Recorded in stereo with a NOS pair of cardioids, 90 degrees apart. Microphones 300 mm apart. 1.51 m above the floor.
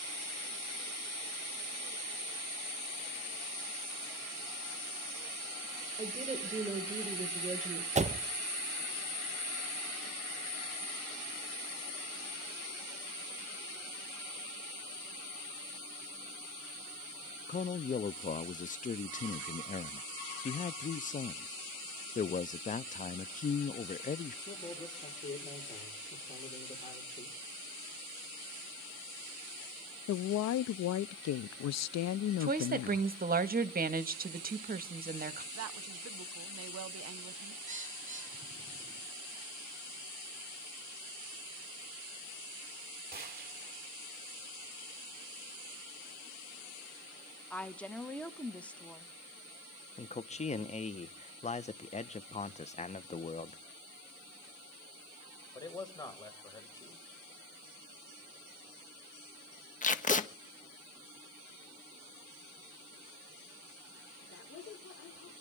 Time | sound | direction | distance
6.0 | a woman speaking | 25° right | 5.5 m
8.0 | a door slam | 25° right | 1.3 m
17.5 | a man speaking | 25° left | 0.6 m
24.5 | a man speaking | 25° left | 5 m
30.1 | a woman speaking | 60° left | 0.7 m
32.4 | a woman speaking | 30° right | 1.8 m
35.5 | a woman speaking | 60° right | 1.0 m
37.7 | a bird | 25° right | 6 m
43.1 | a gunshot | 30° right | 4 m
47.5 | a woman speaking | 5° left | 2.0 m
50.0 | a man speaking | 20° left | 1.4 m
55.5 | a man speaking | 15° left | 5.5 m
59.8 | tape being pulled | 25° left | 1.7 m
64.2 | a woman speaking | 45° left | 5.5 m